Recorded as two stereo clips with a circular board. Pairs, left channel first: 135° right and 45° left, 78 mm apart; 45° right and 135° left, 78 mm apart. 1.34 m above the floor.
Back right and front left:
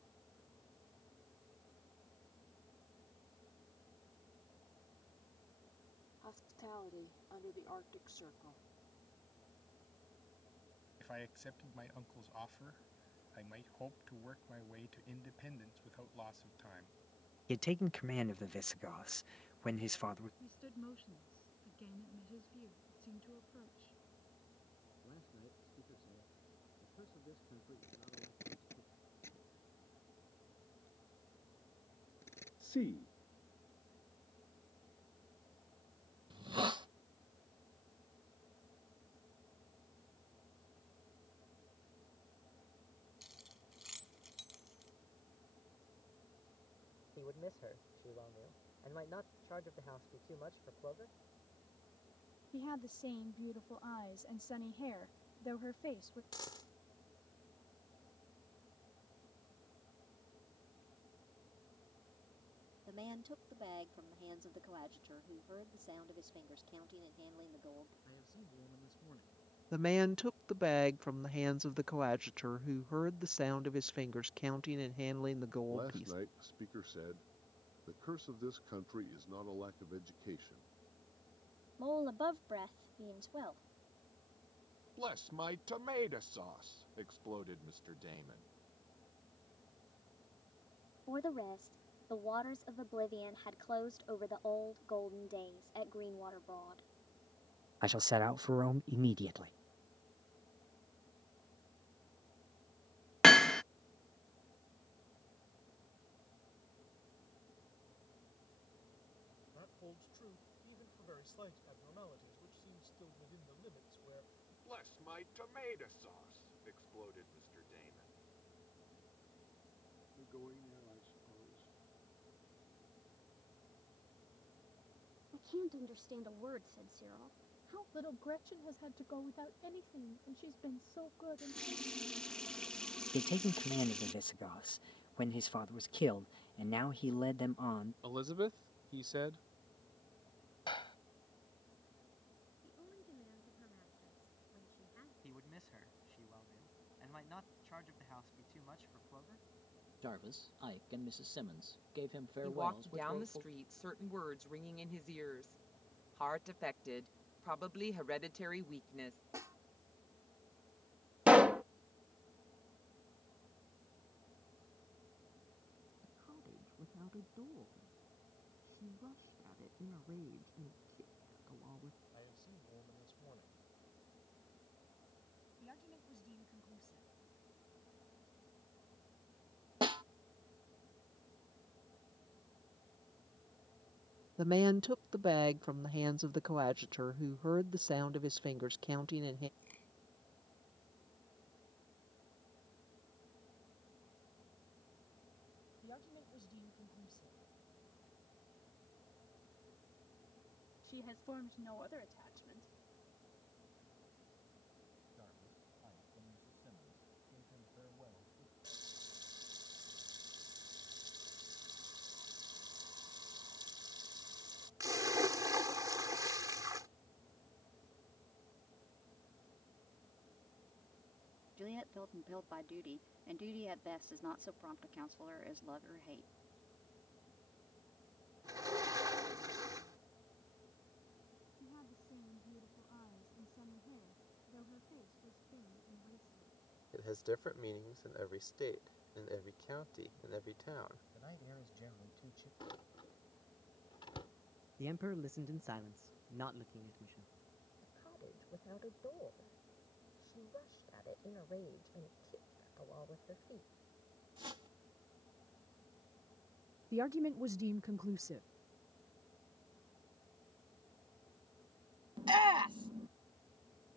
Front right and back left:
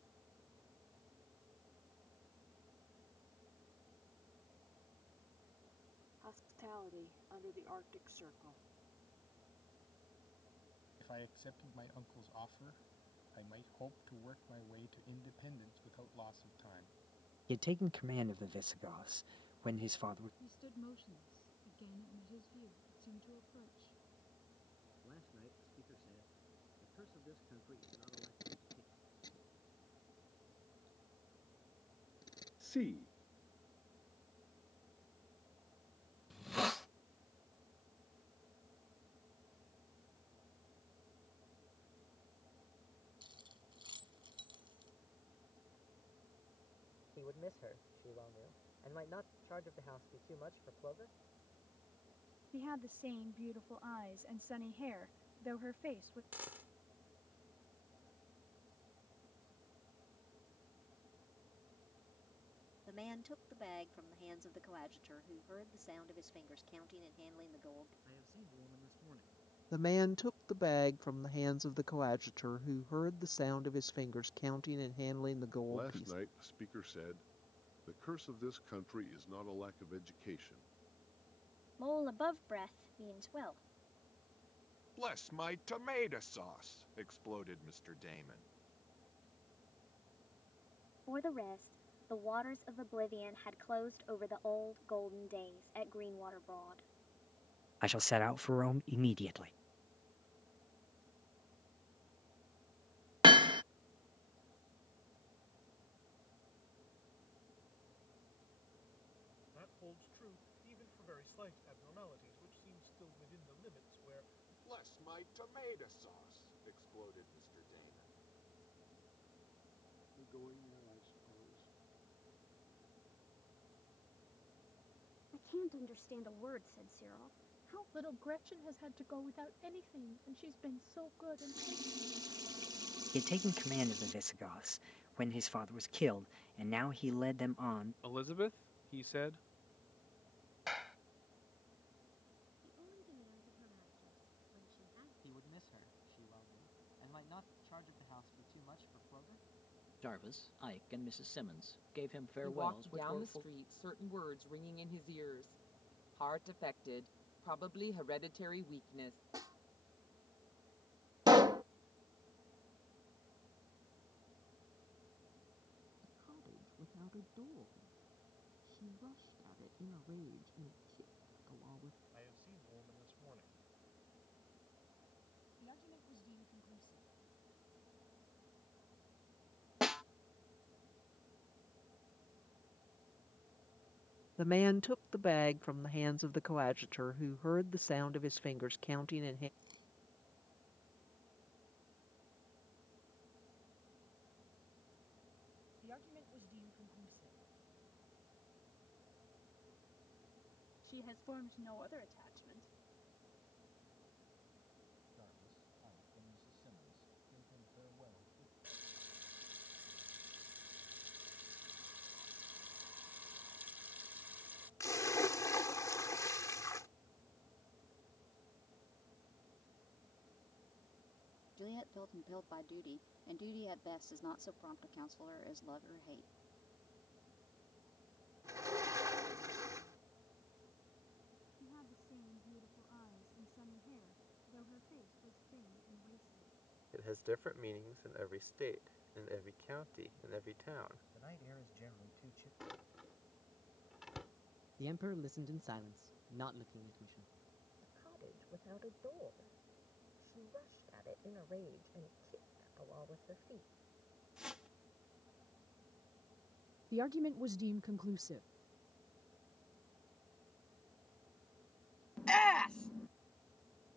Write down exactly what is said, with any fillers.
Hospitality under the Arctic Circle. If I accepted my uncle's offer, I might hope to work my way to independence without loss of time. He had taken command of the Visigoths when his father was... He stood motionless. Again, in his view, it seemed to approach. Last night, Peter said, the curse of this country is not elected. See. He would miss her, she well knew, and might not the charge of the house be too much for Clover? He had the same beautiful eyes and sunny hair, though her face was... The man took the bag from the hands of the coadjutor, who heard the sound of his fingers counting and handling the gold. I have seen the woman this morning. The man took the bag from the hands of the coadjutor, who heard the sound of his fingers counting and handling the gold Last piece. night, the speaker said, the curse of this country is not a lack of education. Mole above breath means wealth. Bless my tomato sauce, exploded Mister Damon. For the rest, the waters of oblivion had closed over the old golden days at Greenwater Broad. I shall set out for Rome immediately. That holds true even for very slight abnormalities, which seem still within the limits where... Bless my tomato sauce, exploded Mister Damon. We're going now, I suppose. I can't understand a word, said Cyril. How little Gretchen has had to go without anything, and she's been so good and... He had taken command of the Visigoths when his father was killed, and now he led them on. Elizabeth, he said. He would miss her, she well knew, and might not the charge of the house be too much for Clover? Jarvis, Ike, and Missus Simmons gave him farewells. He walked down the street, certain words ringing in his ears. Heart affected, probably hereditary weakness. The cottage without a door. She rushed at it in a rage and kicked at the wall with... I have seen the woman this morning. The argument was deemed conclusive. The man took the bag from the hands of the coadjutor, who heard the sound of his fingers counting and handling. The argument was deemed conclusive. She has formed no other attachment. Jarvis, Ike, and Missus Simmons gave him farewell. Juliet felt impelled by duty, and duty at best is not so prompt a counselor as love or hate. She had the same beautiful eyes and sunny hair, though her face was thin and wasted. It has different meanings in every state, in every county, in every town. The night air is generally too chilly. The Emperor listened in silence, not looking at Misha. The cottage without a door. She rushed at it in a rage and kicked at the wall with her feet. The argument was deemed conclusive. Ass!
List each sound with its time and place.
6.2 s a woman speaking: 170° right
11.0 s a man speaking: 50° right
17.5 s a man speaking: 140° left
20.4 s a woman speaking: 60° right
25.0 s a man speaking: 135° right
27.8 s tape being pulled: 75° right
32.6 s a man speaking: 135° right
36.3 s a hiss: 45° left
43.2 s keys jangling: 130° left
47.2 s a man speaking: 95° right
52.5 s a woman speaking: 160° right
56.3 s a dropped coin: 160° right
62.9 s a woman speaking: 50° left
68.0 s a man speaking: 170° right
69.7 s a woman speaking: 35° right
75.7 s a man speaking: 50° left
81.8 s a woman speaking: 55° left
85.0 s a man speaking: 40° left
91.1 s a woman speaking: 110° right
97.8 s a man speaking: 50° left
103.2 s hammering: 140° left
109.5 s a man speaking: 115° right
114.7 s a man speaking: 65° right
120.2 s a man speaking: 65° right
125.3 s a woman speaking: 15° left
127.9 s a woman speaking: 150° right
131.4 s a running tap: 145° left
133.1 s a man speaking: 145° right
138.0 s a man speaking: 20° left
140.7 s a clap: 140° right
142.6 s a woman speaking: 160° left
145.2 s a man speaking: 50° right
150.0 s a man speaking: 30° left
152.4 s a woman speaking: 50° right
159.3 s a snare drum: 95° left
161.3 s a pop: 115° left
166.0 s a woman speaking: 100° left
172.1 s a man speaking: 155° right
175.6 s a woman speaking: 55° right
179.8 s a snare drum: 50° left
184.4 s a woman speaking: 25° left
189.6 s a crack: 155° left
195.8 s a woman speaking: 160° right
200.8 s a woman speaking: 90° right
205.2 s a man speaking: 105° left
208.6 s a running tap: 65° left
214.8 s a splash: straight ahead
221.6 s a woman speaking: 25° right
228.4 s a sliding door: 85° left
231.6 s a woman speaking: 100° right
236.9 s a man speaking: 165° right
241.1 s a man speaking: 100° right
242.6 s a door slam: 140° right
244.8 s a man speaking: 100° left
247.8 s a woman speaking: 175° right
254.4 s a whoosh: 55° left
256.9 s a woman speaking: 95° left
262.2 s a shout: 30° left